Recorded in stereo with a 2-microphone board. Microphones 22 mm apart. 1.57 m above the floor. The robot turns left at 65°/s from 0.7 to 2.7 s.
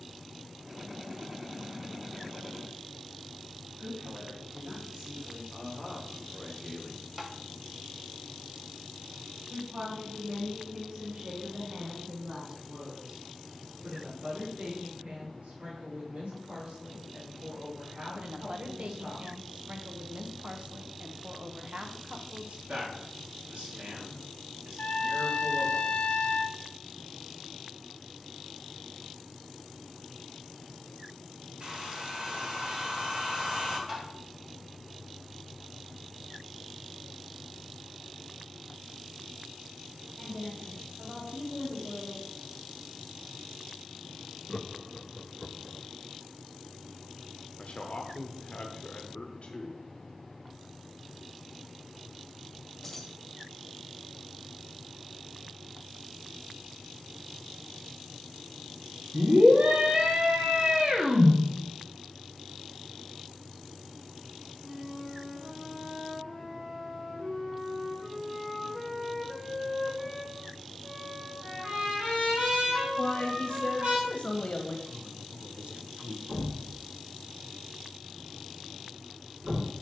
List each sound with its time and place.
3.8 s a man speaking: 65° right (ahead or behind), 3.5 m
5.5 s a man speaking: centre (ahead or behind), 1.5 m
7.2 s tapping: 20° right (ahead or behind), 0.7 m
9.5 s a woman speaking: 80° right, 1.7 m
13.8 s a woman speaking: 70° right (ahead or behind), 4 m
18.1 s a woman speaking: 50° right (ahead or behind), 1.0 m
22.7 s a man speaking: 80° right, 2.5 m
24.8 s a trumpet: 75° left (ahead or behind), 1.1 m
31.6 s a hair dryer: 40° right (ahead or behind), 2.5 m
33.9 s tapping: 30° right (ahead or behind), 2.5 m
40.2 s a woman speaking: 60° right (ahead or behind), 3 m
44.5 s laughter: 15° left (ahead or behind), 0.5 m
47.6 s a man speaking: 55° left (ahead or behind), 0.8 m
52.8 s keys jangling: centre (ahead or behind), 2 m
59.1 s a scream: 50° right (ahead or behind), 1.6 m
64.6 s a flute: 20° right (ahead or behind), 2.5 m
71.4 s a trumpet: 55° right (ahead or behind), 3.5 m
73.0 s a woman speaking: 70° left (ahead or behind), 1.0 m
74.9 s a woman speaking: 50° right (ahead or behind), 1.2 m
76.3 s a thud: 35° right (ahead or behind), 3 m